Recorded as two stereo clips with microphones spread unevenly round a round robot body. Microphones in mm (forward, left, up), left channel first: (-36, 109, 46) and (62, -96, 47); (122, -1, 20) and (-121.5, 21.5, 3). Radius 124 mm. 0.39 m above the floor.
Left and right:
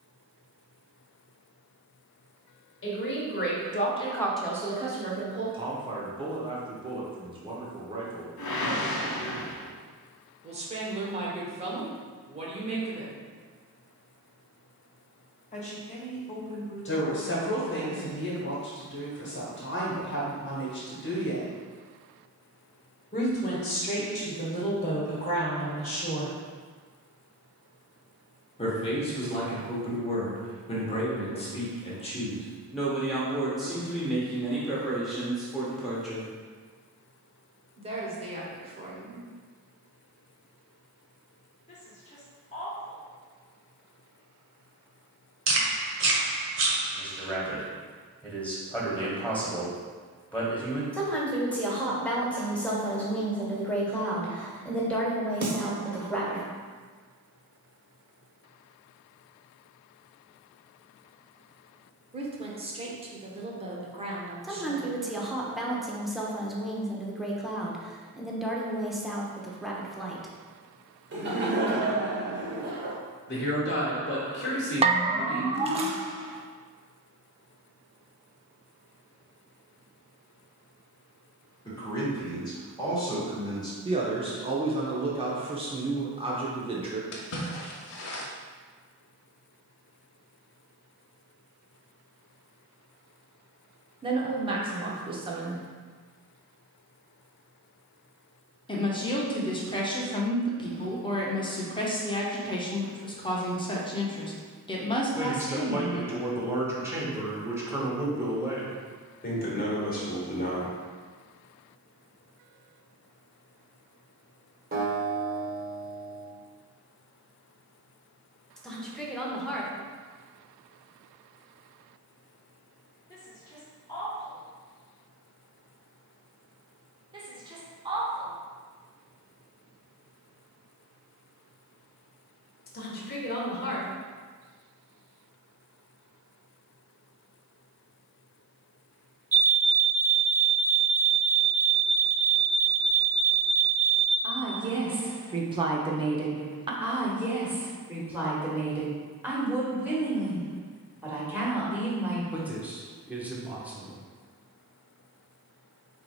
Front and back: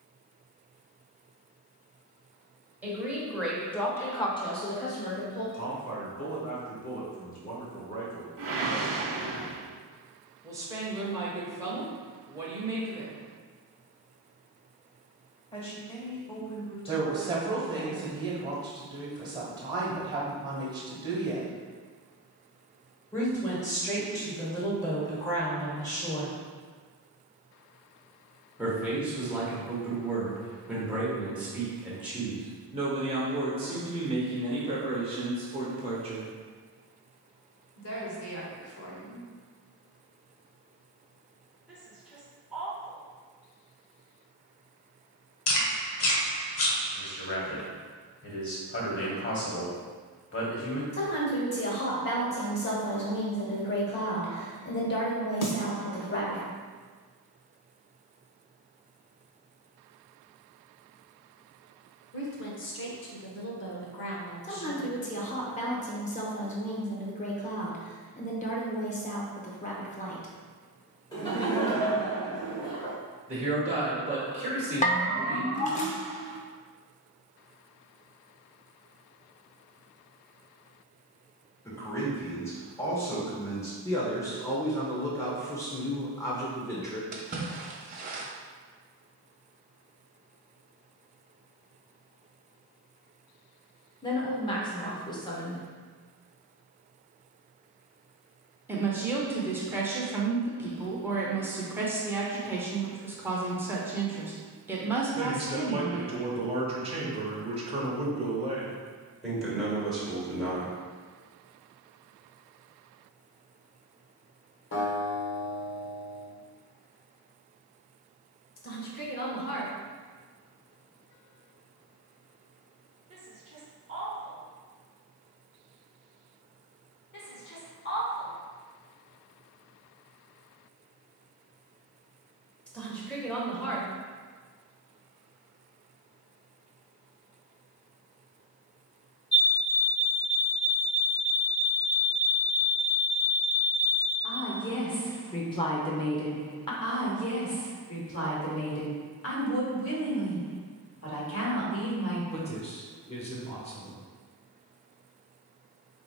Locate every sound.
2.8 s a woman speaking: 95° left, 1.5 m; by 5.4 s 60° right, 1.1 m
5.5 s a man speaking: 20° right, 1.0 m
8.4 s a whoosh: 135° left, 0.8 m
10.4 s a woman speaking: 115° right, 1.1 m
15.5 s a woman speaking: 60° left, 1.4 m
16.9 s a woman speaking: 110° left, 1.7 m
23.1 s a woman speaking: 70° left, 1.6 m
28.6 s a man speaking: 105° left, 1.3 m
32.7 s a man speaking: 155° right, 1.0 m
37.8 s a woman speaking: 5° right, 1.2 m
41.7 s a woman speaking: 100° left, 0.9 m
45.5 s chewing: 40° right, 1.4 m
46.9 s a man speaking: 35° left, 1.8 m
50.9 s a woman speaking: 35° left, 1.9 m
55.4 s a snare drum: 25° right, 1.0 m
62.1 s a woman speaking: 10° right, 1.0 m
64.4 s a woman speaking: 25° left, 0.8 m
71.1 s laughter: 80° right, 1.6 m
73.3 s a man speaking: 125° left, 1.2 m
74.8 s a bell: 35° right, 0.6 m
81.7 s a man speaking: 70° left, 1.5 m
83.8 s a man speaking: 75° right, 0.8 m
87.1 s a splash: 120° left, 0.9 m
94.0 s a woman speaking: 60° right, 0.8 m
98.7 s a woman speaking: 120° left, 0.8 m
105.2 s a man speaking: 140° right, 0.9 m
109.2 s a man speaking: 90° left, 1.5 m
114.7 s a guitar: 25° right, 1.4 m
118.6 s a woman speaking: 30° left, 1.0 m
123.1 s a woman speaking: 175° left, 1.1 m
127.1 s a woman speaking: 5° right, 1.2 m
132.7 s a woman speaking: 80° left, 1.1 m
139.3 s a fire alarm: 75° right, 1.9 m
144.2 s a woman speaking: 55° right, 0.8 m
146.8 s a woman speaking: 15° left, 1.4 m
152.3 s a man speaking: 5° left, 0.9 m